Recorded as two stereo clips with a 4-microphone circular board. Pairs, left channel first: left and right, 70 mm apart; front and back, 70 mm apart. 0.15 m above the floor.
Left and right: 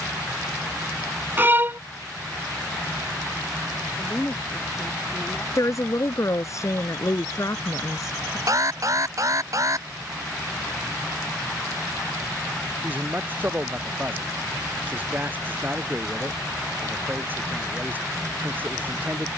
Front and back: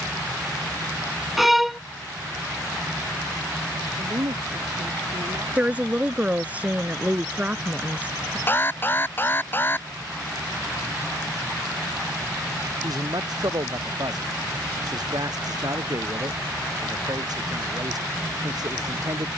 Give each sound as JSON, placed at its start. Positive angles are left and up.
{"t": 1.4, "sound": "a violin", "azimuth_deg": -95}
{"t": 4.0, "sound": "a woman speaking", "azimuth_deg": 150}
{"t": 5.5, "sound": "a woman speaking", "azimuth_deg": 115}
{"t": 8.5, "sound": "an alarm", "azimuth_deg": -60}
{"t": 12.8, "sound": "a man speaking", "azimuth_deg": -155}